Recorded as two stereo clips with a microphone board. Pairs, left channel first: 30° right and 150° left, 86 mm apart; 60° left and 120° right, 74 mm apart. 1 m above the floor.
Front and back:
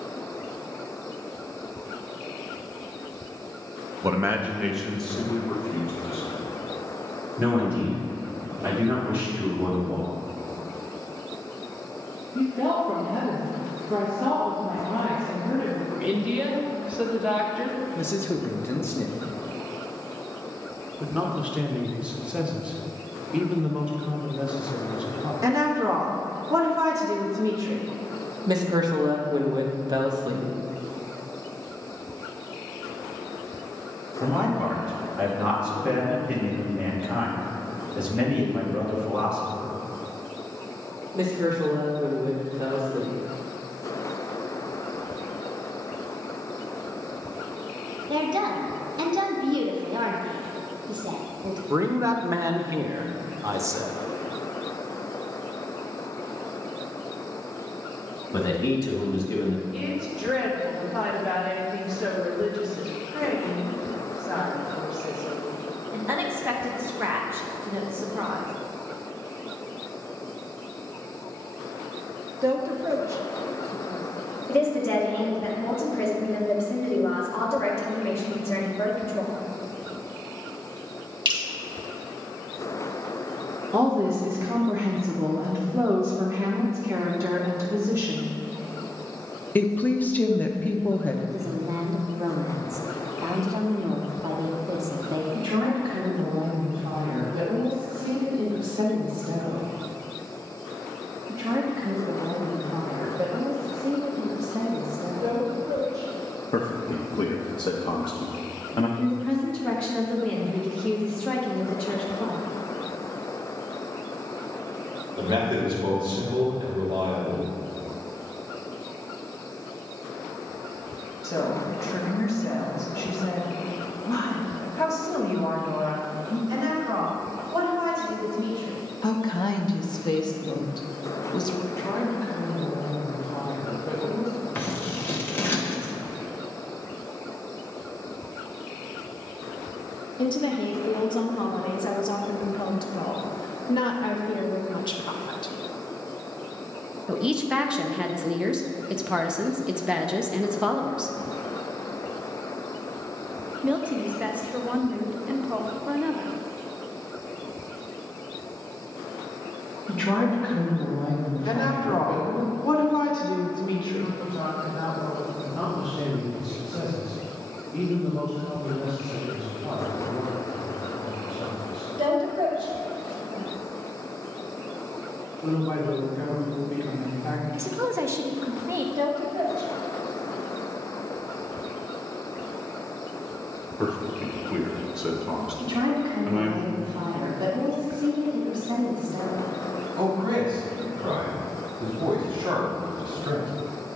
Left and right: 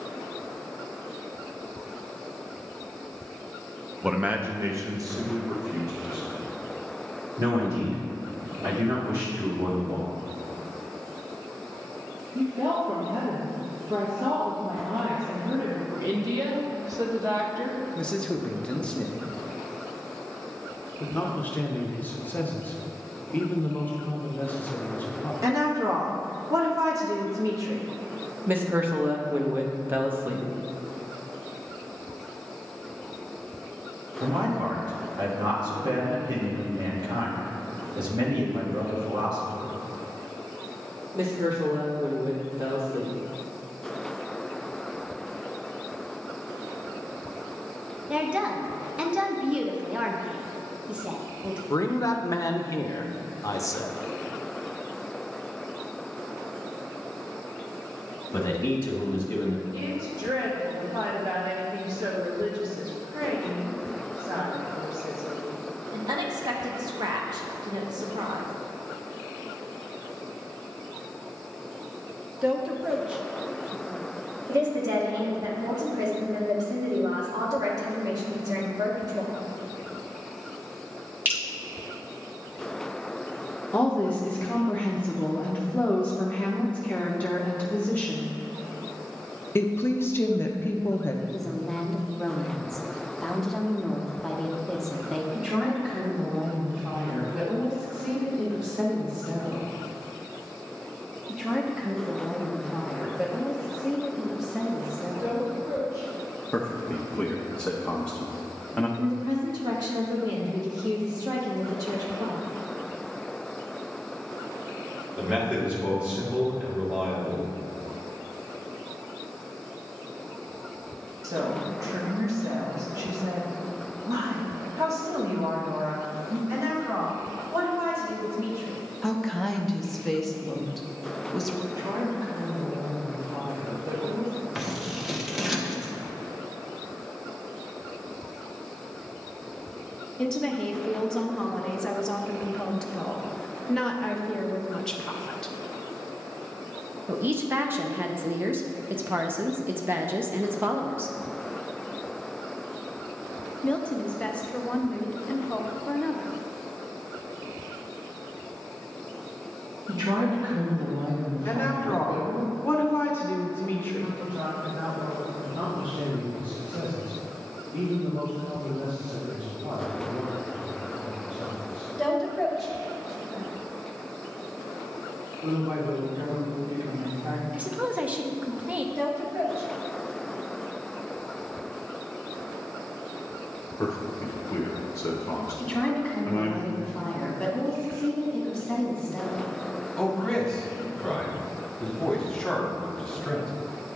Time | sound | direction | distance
4.0 | a man speaking | 165° left | 0.5 m
7.4 | a man speaking | 140° right | 1.6 m
12.3 | a woman speaking | 105° right | 1.4 m
15.9 | a woman speaking | 135° right | 1.1 m
17.9 | a man speaking | 5° right | 0.6 m
21.0 | a man speaking | 90° left | 0.8 m
25.4 | a woman speaking | 160° right | 1.1 m
28.5 | a man speaking | straight behind | 0.8 m
34.2 | a man speaking | 130° right | 1.7 m
41.1 | a man speaking | 155° right | 2.0 m
48.1 | a woman speaking | 165° left | 0.7 m
51.7 | a man speaking | 100° left | 0.6 m
58.3 | a man speaking | 5° left | 1.2 m
59.7 | a woman speaking | 125° right | 1.9 m
65.9 | a woman speaking | 145° right | 1.0 m
72.4 | a woman speaking | 170° left | 0.5 m
74.5 | a woman speaking | 90° right | 1.5 m
81.2 | dripping | 175° left | 1.2 m
83.7 | a woman speaking | 115° left | 0.6 m
89.5 | a woman speaking | 30° left | 0.5 m
91.3 | a woman speaking | 145° left | 0.8 m
95.3 | a woman speaking | 160° left | 1.4 m
101.3 | a woman speaking | 160° left | 0.7 m
105.2 | a woman speaking | 170° right | 2.5 m
106.5 | a man speaking | 15° right | 0.5 m
109.0 | a woman speaking | 105° right | 1.5 m
115.2 | a man speaking | 165° left | 1.8 m
121.2 | a woman speaking | 80° right | 1.2 m
126.5 | a woman speaking | 175° right | 2 m
129.0 | a woman speaking | 25° right | 0.7 m
131.7 | a woman speaking | 80° right | 1.9 m
134.6 | scissors | 35° right | 0.7 m
140.2 | a woman speaking | 20° right | 0.7 m
147.1 | a woman speaking | 140° right | 0.5 m
153.6 | a woman speaking | 105° left | 0.5 m
159.9 | a woman speaking | 100° right | 1.4 m
161.4 | a woman speaking | straight ahead | 0.9 m
164.0 | a woman speaking | 65° right | 1.3 m
165.4 | a man speaking | 120° right | 1.5 m
172.0 | a woman speaking | 150° left | 1.7 m
175.4 | a man speaking | 95° right | 1.9 m
177.5 | a woman speaking | straight behind | 0.6 m
178.9 | a woman speaking | straight behind | 1.4 m
183.8 | a man speaking | 75° left | 0.7 m
185.6 | a woman speaking | 145° left | 1.8 m
190.0 | a man speaking | 140° left | 1.4 m